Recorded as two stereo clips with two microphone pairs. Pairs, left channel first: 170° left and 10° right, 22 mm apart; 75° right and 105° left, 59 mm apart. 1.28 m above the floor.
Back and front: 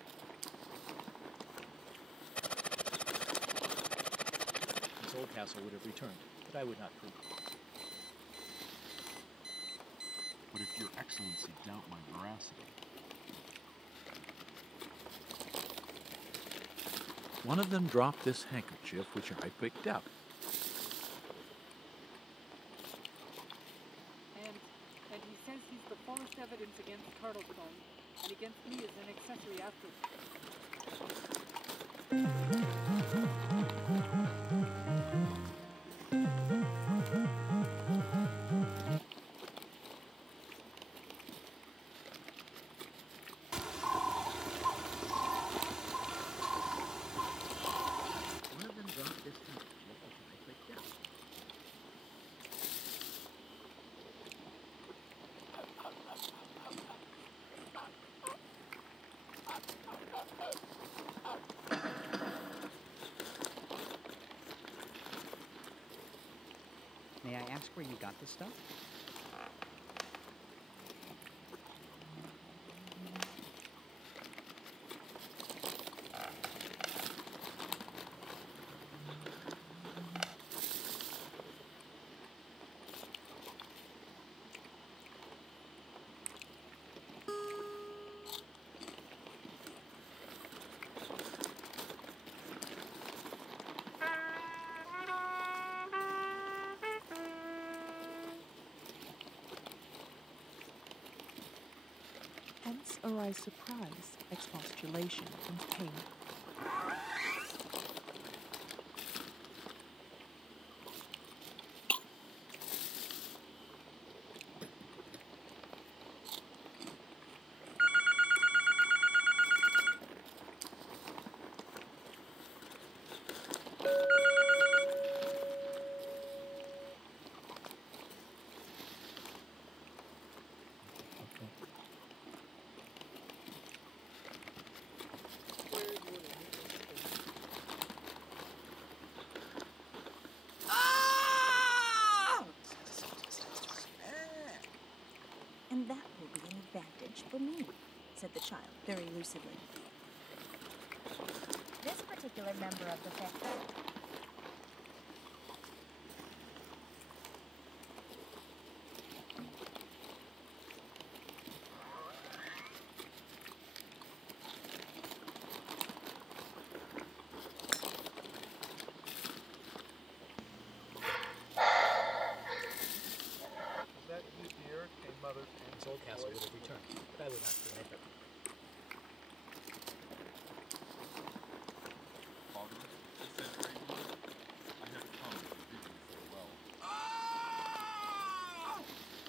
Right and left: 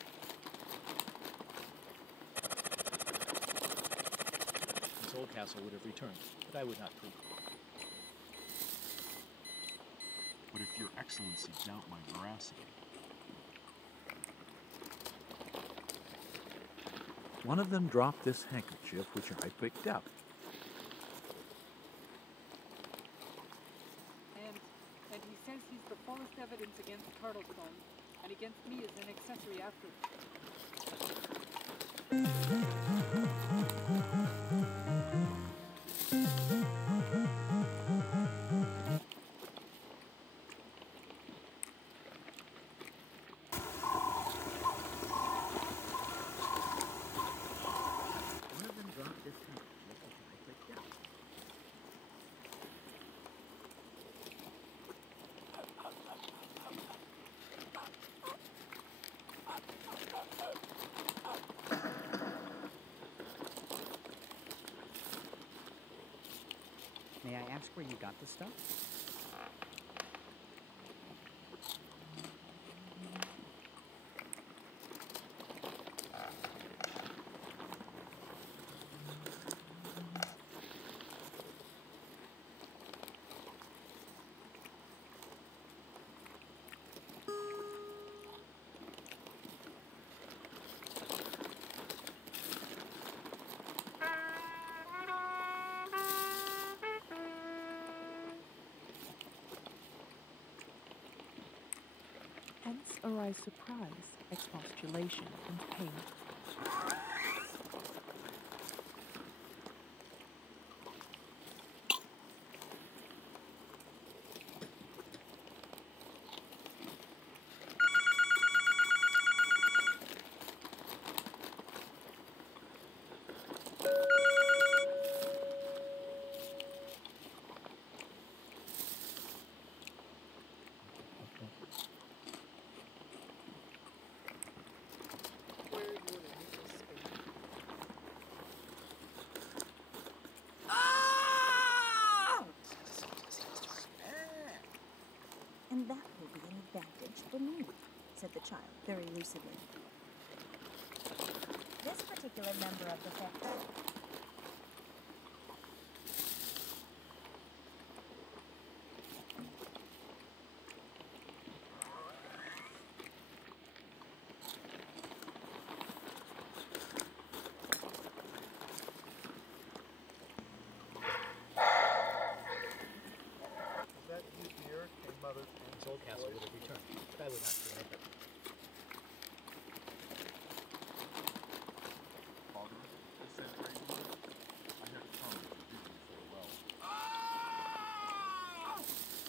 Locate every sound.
2.4 s typing on a keyboard: 155° left
5.0 s a man speaking: 35° left
7.2 s an alarm clock: 50° left
10.5 s a man speaking: 5° left
17.4 s a man speaking: 110° right
24.4 s a man speaking: 5° right
30.0 s dripping: 155° right
32.1 s a piano: 20° left
43.5 s a bird: 60° right
48.5 s a man speaking: 150° left
55.5 s a dog barking: 155° left
61.7 s a cough: 85° right
67.2 s a man speaking: 145° left
69.2 s a squeak: 120° left
76.1 s a squeak: 75° right
87.3 s a guitar: 95° left
94.0 s a trumpet: 105° left
97.1 s a trumpet: 15° right
102.6 s a woman speaking: 135° right
106.6 s a zipper: 70° left
111.9 s breaking glass: 175° left
114.6 s a squeak: straight ahead
117.8 s a phone ringing: 5° left
123.8 s a clink: 165° left
130.8 s laughter: 15° right
134.4 s footsteps: 100° left; by 135.6 s 80° left
135.7 s a woman speaking: 15° left
140.7 s a scream: 125° right
142.6 s whispering: 145° right
144.0 s a squeak: 160° left
145.7 s a woman speaking: 95° left
151.8 s a woman speaking: 65° right
153.4 s a pop: 90° left
159.4 s knocking: 130° left
161.7 s a zipper: 30° right
167.7 s breaking glass: 120° left
170.4 s breathing: 90° right
173.9 s a man speaking: 50° right
175.7 s a man speaking: 40° left
177.3 s a dropped coin: 155° right
182.5 s a man speaking: 90° left
186.8 s a scream: 50° left